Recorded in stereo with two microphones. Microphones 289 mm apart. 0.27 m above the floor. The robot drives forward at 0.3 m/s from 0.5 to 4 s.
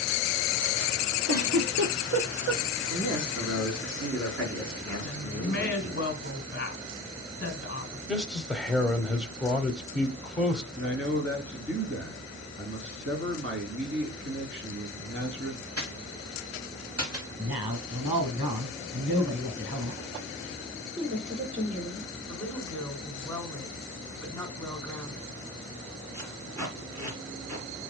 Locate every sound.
1.3 s a giggle: 55° right (ahead or behind), 2 m; by 2.6 s 50° right (ahead or behind), 2.5 m
2.9 s a man speaking: 65° right (ahead or behind), 3 m
5.0 s a woman speaking: 40° left (ahead or behind), 1.8 m
8.1 s a man speaking: centre (ahead or behind), 1.3 m
10.8 s a man speaking: 45° right (ahead or behind), 2.5 m
15.8 s footsteps: 50° right (ahead or behind), 3 m; by 17.3 s 60° right (ahead or behind), 3.5 m
17.4 s a man speaking: 25° right (ahead or behind), 1.5 m
21.0 s a woman speaking: 20° right (ahead or behind), 4 m
22.3 s a woman speaking: 10° left (ahead or behind), 2.5 m
26.1 s tape being pulled: 70° right (ahead or behind), 2.5 m